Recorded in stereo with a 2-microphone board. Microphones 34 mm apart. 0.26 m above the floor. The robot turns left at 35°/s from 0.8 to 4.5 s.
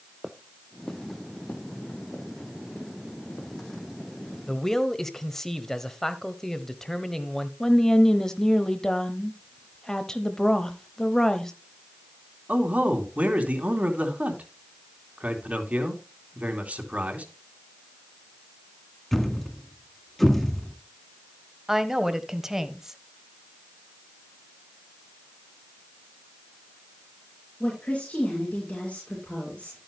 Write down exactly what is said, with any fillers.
The will is conceived as a faculty of determining one. When the onion is nearly done, add to the broth the rice. Oh ho! Where is the owner of the hut? Cried Pinocchio, very much surprised. I know what it contains. What Christianity does propose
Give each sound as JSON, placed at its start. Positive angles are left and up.
{"t": 0.2, "sound": "footsteps", "side_deg": 0, "distance_m": 1.2}
{"t": 4.5, "sound": "a man speaking", "side_deg": 15, "distance_m": 1.0}
{"t": 7.6, "sound": "a woman speaking", "side_deg": 20, "distance_m": 0.9}
{"t": 12.5, "sound": "a man speaking", "side_deg": -45, "distance_m": 2.5}
{"t": 19.1, "sound": "a thud", "side_deg": 5, "distance_m": 1.3}
{"t": 21.7, "sound": "a woman speaking", "side_deg": -10, "distance_m": 1.1}
{"t": 27.6, "sound": "a woman speaking", "side_deg": 35, "distance_m": 5.0}